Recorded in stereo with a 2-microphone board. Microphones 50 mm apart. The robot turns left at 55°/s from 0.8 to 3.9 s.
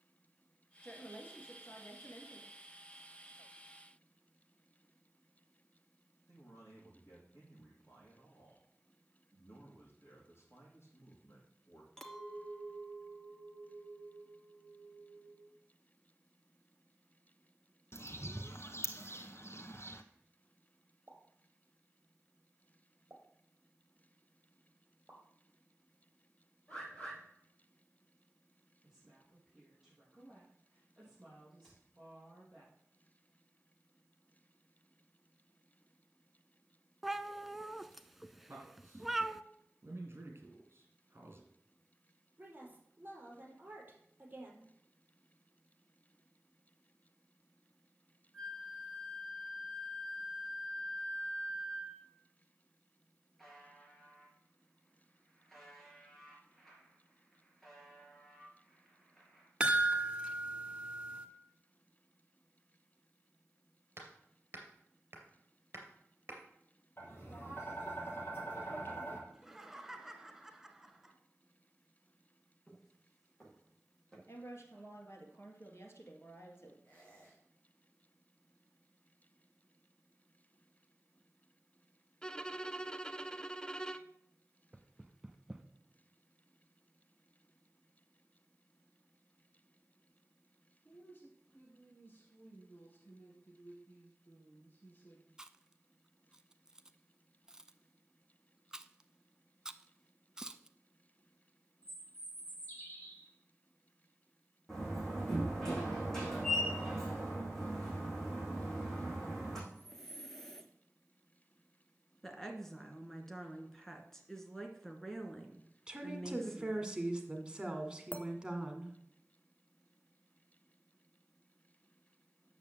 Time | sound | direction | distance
0.8 | a woman speaking | 155° left | 2.5 m
6.3 | a man speaking | 50° left (ahead or behind) | 5 m
12.0 | a clink | 10° left (ahead or behind) | 1.1 m
17.9 | a bird | 55° left (ahead or behind) | 0.9 m
21.1 | a pop | 45° right (ahead or behind) | 3 m
26.7 | a bird | 25° left (ahead or behind) | 6 m
28.8 | a woman speaking | 10° right (ahead or behind) | 5 m
31.6 | a cupboard door | 5° left (ahead or behind) | 7.5 m
37.0 | a cat meowing | 5° right (ahead or behind) | 0.5 m
38.5 | a man speaking | 50° right (ahead or behind) | 3 m
42.4 | a woman speaking | 35° right (ahead or behind) | 4 m
48.3 | a flute | 15° left (ahead or behind) | 1.4 m
53.4 | a buzzer | 5° left (ahead or behind) | 3.5 m
59.6 | a chime | 20° right (ahead or behind) | 1.1 m
64.0 | hammering | 45° right (ahead or behind) | 2.5 m
67.0 | tapping | 45° left (ahead or behind) | 4.5 m
69.3 | laughter | 5° right (ahead or behind) | 1.5 m
72.7 | footsteps | centre (ahead or behind) | 7 m
74.3 | a woman speaking | 55° left (ahead or behind) | 3 m
76.8 | a squeak | 20° left (ahead or behind) | 5 m
82.2 | a violin | 15° left (ahead or behind) | 0.5 m
84.7 | knocking | 10° right (ahead or behind) | 0.8 m
90.8 | a woman speaking | 40° left (ahead or behind) | 4 m
95.4 | chewing | 10° right (ahead or behind) | 0.6 m
101.8 | a bird | 30° left (ahead or behind) | 3.5 m
104.7 | a door slam | 10° left (ahead or behind) | 7 m
109.7 | breathing | 10° left (ahead or behind) | 1.0 m
112.2 | a woman speaking | 10° left (ahead or behind) | 2 m
115.9 | a woman speaking | 15° right (ahead or behind) | 1.5 m
118.1 | a clink | 30° left (ahead or behind) | 0.9 m